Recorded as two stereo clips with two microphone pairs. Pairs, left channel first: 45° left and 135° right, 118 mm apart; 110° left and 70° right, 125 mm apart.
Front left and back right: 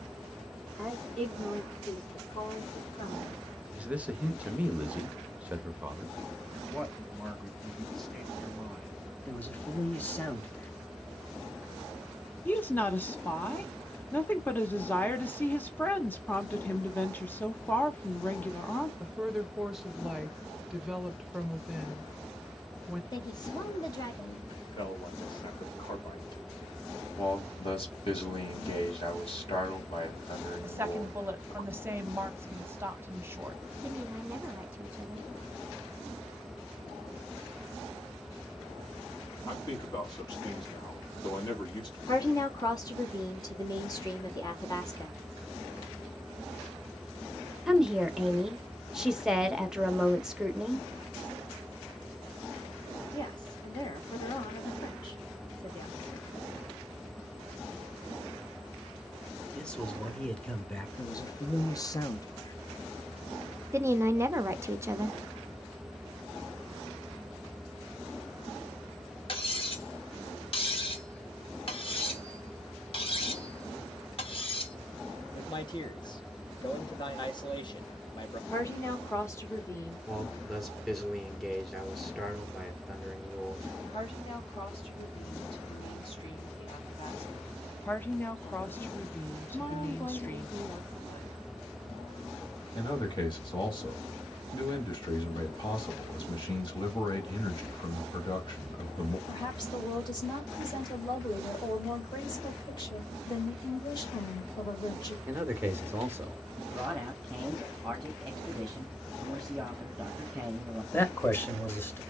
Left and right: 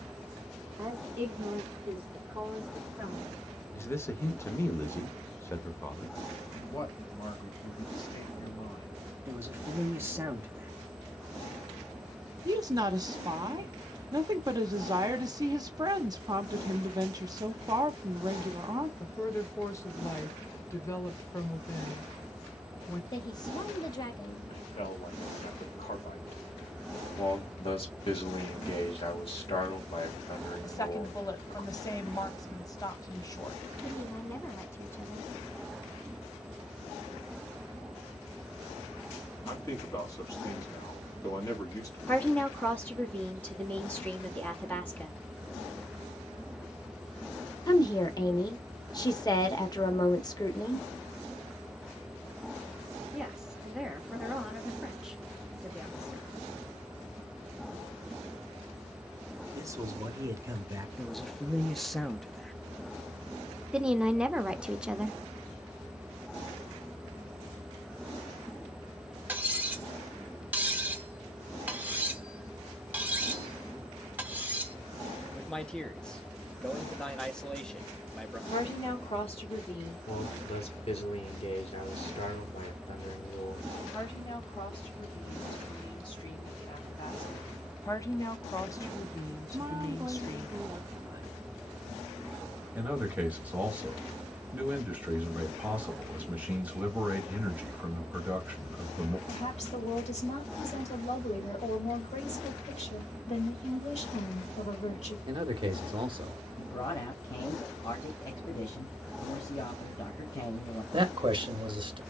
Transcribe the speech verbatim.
As ignorance is the cause of comfort. Is this a hint to me, Lizzie? Said her father. What, Margaret, you didn't say in your mind? There was a familiar sound there. He is not a spy. Nothing but a desire to see his friends prompted him to venture so far from the regular army. A further force of life developed from within. When they had slain the dragon, it fell like a snap of carbine. While thus busily engaged, I was startled by a thundering A second bullet from the same marksman stopped him short. Kitty and I never liked each other. I think about such things now, though I never used to. Party now crossed a ravine to the main stream of the Athabasca. Come here, Amy, she said after a moment's scrutiny. Yes, there, further on are the French, said the officer. This was why he had come back. There was a familiar sound. Vinny and I never write to each other. With my tears, going to thine isolation, my brother. The party now crossed a ravine. While thus busily engaged, I was startled by a thundering roar. The party now crossed a ravine to the main stream of the Athabasca. The party now crossed a ravine to the main stream. In other cases also, new industries are made possible as machines liberate energy from the production of the more. Perhaps the world does not present a lovelier or more graceful picture than the English hand of a virtue. In other cases also, brought out Kane's Arctic expedition, Mercy offered Doctor Kane. That question was a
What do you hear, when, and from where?
0.8 s a woman speaking: 75° right, 0.8 m; by 3.3 s 15° left, 2 m
3.7 s a man speaking: 160° left, 0.7 m
6.5 s a man speaking: 130° left, 1.3 m
9.2 s a man speaking: 20° right, 0.8 m
12.4 s a woman speaking: 25° right, 0.8 m
19.0 s a woman speaking: 145° left, 0.8 m
23.1 s a woman speaking: 75° left, 0.8 m
24.5 s a man speaking: 90° left, 1.8 m
27.2 s a man speaking: 75° left, 2.5 m
30.6 s a woman speaking: 160° left, 0.8 m
33.8 s a woman speaking: 160° left, 1.3 m
39.5 s a man speaking: 65° left, 1.5 m
42.1 s a woman speaking: 50° left, 1.3 m
47.7 s a woman speaking: 145° left, 0.8 m
53.1 s a woman speaking: 15° left, 1.4 m
59.5 s a man speaking: 35° right, 1.0 m
61.0 s a man speaking: 25° left, 0.6 m
63.7 s a woman speaking: 140° right, 0.6 m
69.3 s cutlery clinking: 10° left, 1.0 m
75.3 s a man speaking: 30° left, 0.8 m
78.5 s a woman speaking: 100° left, 1.4 m
80.1 s a man speaking: 130° left, 2 m
83.9 s a woman speaking: 70° left, 1.6 m
87.8 s a woman speaking: 100° left, 0.5 m
89.5 s a woman speaking: 10° right, 1.4 m
92.8 s a man speaking: 5° left, 1.8 m
99.3 s a woman speaking: 90° left, 2.5 m
105.3 s a man speaking: 75° right, 0.8 m
106.6 s a man speaking: 140° left, 1.2 m
110.9 s a man speaking: 25° right, 0.9 m